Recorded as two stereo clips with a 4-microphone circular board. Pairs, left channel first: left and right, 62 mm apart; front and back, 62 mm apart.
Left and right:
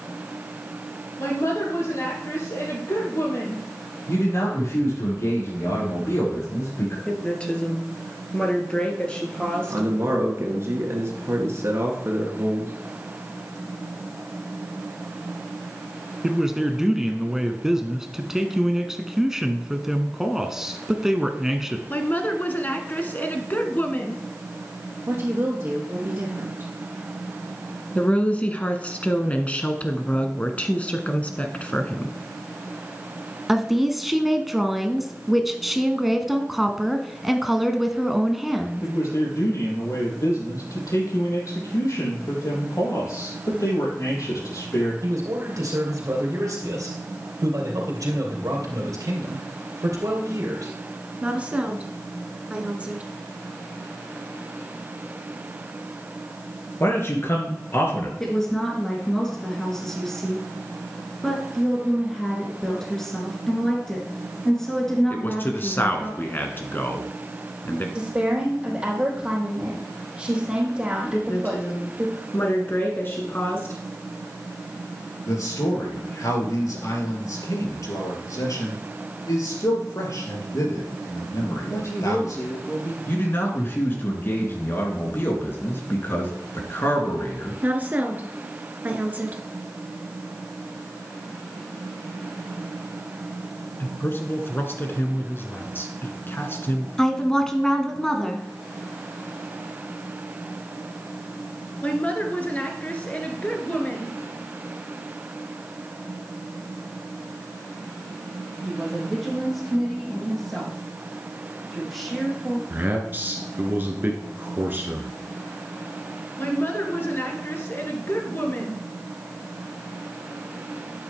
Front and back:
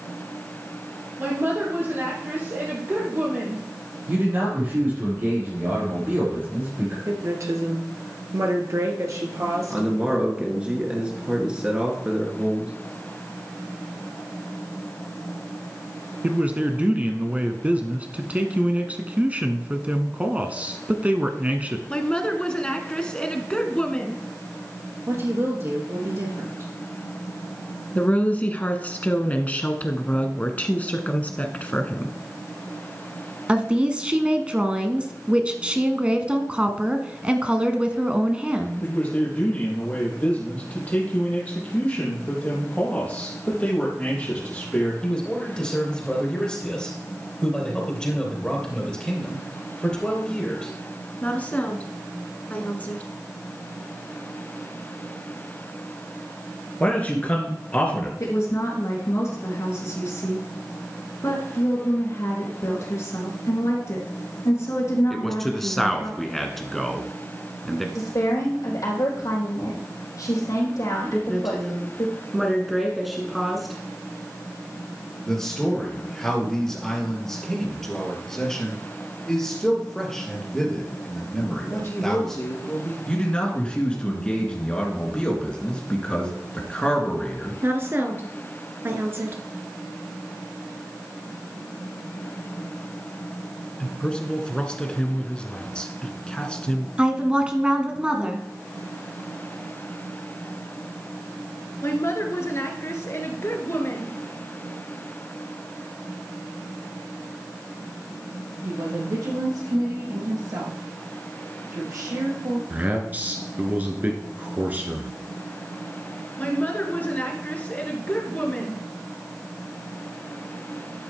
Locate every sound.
1.2 s a woman speaking: 125° left, 4 m
4.1 s a man speaking: 125° left, 5 m
7.1 s a woman speaking: 160° left, 2.5 m
9.7 s a man speaking: 110° right, 2.5 m
16.2 s a man speaking: 160° right, 1.1 m
21.9 s a woman speaking: 60° left, 1.2 m
25.1 s a woman speaking: 140° right, 4 m
27.9 s a woman speaking: 40° left, 1.2 m
33.5 s a woman speaking: 170° right, 1.0 m
38.8 s a man speaking: 65° left, 4 m
45.0 s a man speaking: 75° right, 3 m
51.2 s a woman speaking: 40° right, 1.5 m
56.8 s a man speaking: 60° left, 2.5 m
58.2 s a woman speaking: 10° left, 2.5 m
65.1 s a man speaking: 80° left, 1.3 m
68.0 s a woman speaking: 20° right, 4.5 m
71.1 s a woman speaking: 90° left, 1.4 m
75.3 s a man speaking: 80° left, 3 m
81.7 s a woman speaking: 50° left, 4 m
83.1 s a man speaking: 65° left, 2.5 m
87.6 s a woman speaking: 145° right, 1.6 m
93.8 s a man speaking: 65° left, 1.3 m
97.0 s a woman speaking: 150° left, 1.2 m
101.8 s a woman speaking: 30° left, 1.8 m
108.6 s a woman speaking: straight behind, 5 m
112.7 s a man speaking: 130° right, 1.6 m
116.4 s a woman speaking: 55° left, 2.5 m